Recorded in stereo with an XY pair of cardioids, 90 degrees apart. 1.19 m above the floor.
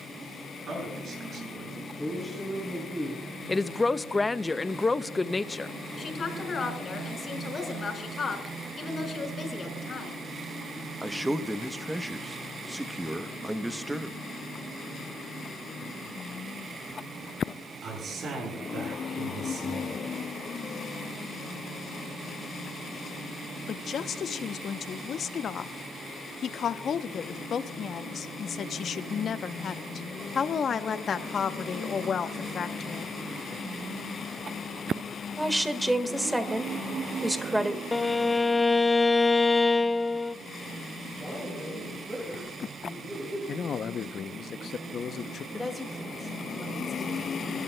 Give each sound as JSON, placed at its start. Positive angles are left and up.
{"t": 0.6, "sound": "a man speaking", "azimuth_deg": -60, "distance_m": 7.0}
{"t": 2.0, "sound": "a man speaking", "azimuth_deg": -5, "distance_m": 7.5}
{"t": 3.5, "sound": "a woman speaking", "azimuth_deg": 20, "distance_m": 0.5}
{"t": 6.0, "sound": "a woman speaking", "azimuth_deg": 45, "distance_m": 5.0}
{"t": 11.0, "sound": "a man speaking", "azimuth_deg": -10, "distance_m": 0.9}
{"t": 17.8, "sound": "a man speaking", "azimuth_deg": -55, "distance_m": 9.0}
{"t": 23.7, "sound": "a woman speaking", "azimuth_deg": 60, "distance_m": 0.7}
{"t": 30.4, "sound": "a woman speaking", "azimuth_deg": 50, "distance_m": 1.0}
{"t": 35.4, "sound": "a woman speaking", "azimuth_deg": -10, "distance_m": 1.6}
{"t": 37.9, "sound": "a violin", "azimuth_deg": 20, "distance_m": 0.6}
{"t": 41.2, "sound": "a man speaking", "azimuth_deg": -20, "distance_m": 9.0}
{"t": 43.5, "sound": "a man speaking", "azimuth_deg": 60, "distance_m": 0.7}
{"t": 45.5, "sound": "a woman speaking", "azimuth_deg": 25, "distance_m": 1.8}